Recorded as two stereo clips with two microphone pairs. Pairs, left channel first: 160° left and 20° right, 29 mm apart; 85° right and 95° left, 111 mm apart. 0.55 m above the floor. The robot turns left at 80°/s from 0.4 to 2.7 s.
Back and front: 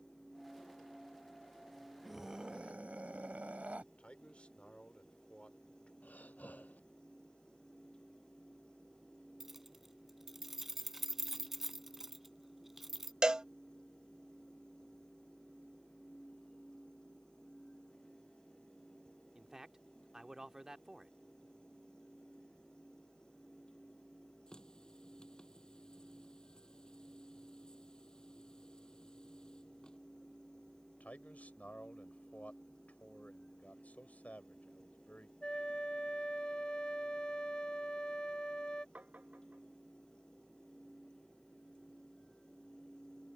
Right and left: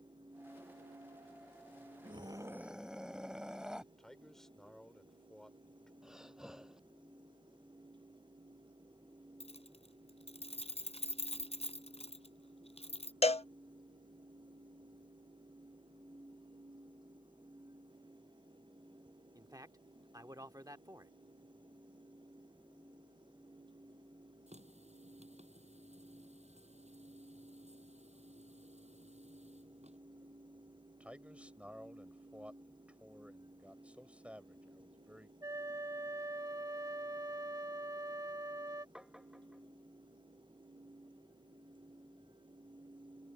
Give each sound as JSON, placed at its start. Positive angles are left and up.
{"t": 2.0, "sound": "a scream", "azimuth_deg": 65}
{"t": 4.0, "sound": "a man speaking", "azimuth_deg": -165}
{"t": 6.0, "sound": "breathing", "azimuth_deg": 180}
{"t": 9.4, "sound": "keys jangling", "azimuth_deg": -105}
{"t": 13.2, "sound": "a cowbell", "azimuth_deg": -85}
{"t": 19.4, "sound": "a man speaking", "azimuth_deg": 45}
{"t": 24.5, "sound": "a running tap", "azimuth_deg": 95}
{"t": 31.0, "sound": "a man speaking", "azimuth_deg": 175}
{"t": 35.4, "sound": "a flute", "azimuth_deg": 130}
{"t": 39.0, "sound": "tapping", "azimuth_deg": 10}